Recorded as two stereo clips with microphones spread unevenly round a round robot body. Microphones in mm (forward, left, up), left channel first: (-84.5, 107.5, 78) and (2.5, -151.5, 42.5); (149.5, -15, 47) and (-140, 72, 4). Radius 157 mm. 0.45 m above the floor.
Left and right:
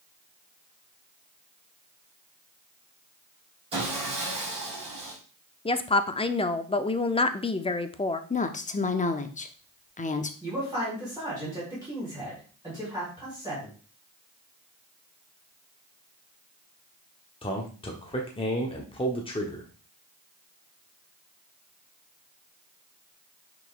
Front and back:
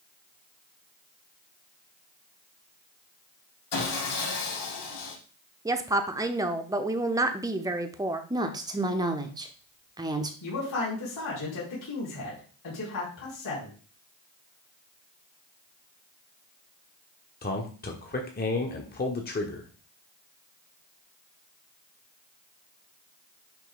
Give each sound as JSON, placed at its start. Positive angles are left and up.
{"t": 3.7, "sound": "sawing", "azimuth_deg": 0, "distance_m": 6.0}
{"t": 5.7, "sound": "a woman speaking", "azimuth_deg": 160, "distance_m": 0.7}
{"t": 8.3, "sound": "a woman speaking", "azimuth_deg": 140, "distance_m": 1.0}
{"t": 10.4, "sound": "a man speaking", "azimuth_deg": 5, "distance_m": 4.5}
{"t": 17.4, "sound": "a man speaking", "azimuth_deg": 40, "distance_m": 1.2}